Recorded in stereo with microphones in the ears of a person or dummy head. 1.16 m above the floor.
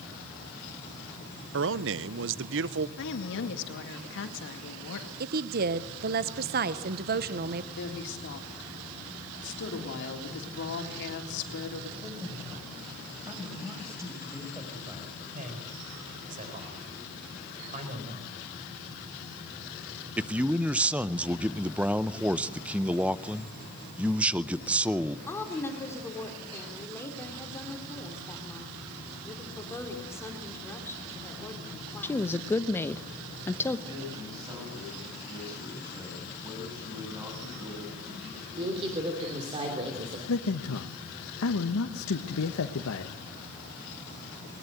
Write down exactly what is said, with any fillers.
Her own name was the beautiful... I am the youngest daughter of Katsai, Lord. If he did, the less precise and devotional may... Then he stopped. Stood a while with his broad hands spread over the If you and your sons will get me the brown horse of the King of Lachlan, you shall get the soul. All the members of the Wharton family laid their heads on her pillows that night, with the foreboding of some interruption to their ordinary quiet. She was a good maid, until... The innkeeper looked at me sideways as if... Let them talk. I will not stoop to be affected by it.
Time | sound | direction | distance
1.5 | a man speaking | 65° right (ahead or behind) | 0.6 m
3.0 | a woman speaking | 65° left (ahead or behind) | 2 m
5.2 | a woman speaking | 50° right (ahead or behind) | 0.8 m
7.8 | a woman speaking | 65° left (ahead or behind) | 3.5 m
12.0 | a man speaking | 15° right (ahead or behind) | 6 m
15.3 | a man speaking | 40° right (ahead or behind) | 4.5 m
20.2 | a man speaking | 10° right (ahead or behind) | 0.6 m
25.3 | a woman speaking | 15° left (ahead or behind) | 3 m
32.0 | a woman speaking | 15° left (ahead or behind) | 1.0 m
33.9 | a man speaking | 20° right (ahead or behind) | 6.5 m
38.6 | a woman speaking | 30° right (ahead or behind) | 3 m
40.3 | a man speaking | 70° left (ahead or behind) | 1.3 m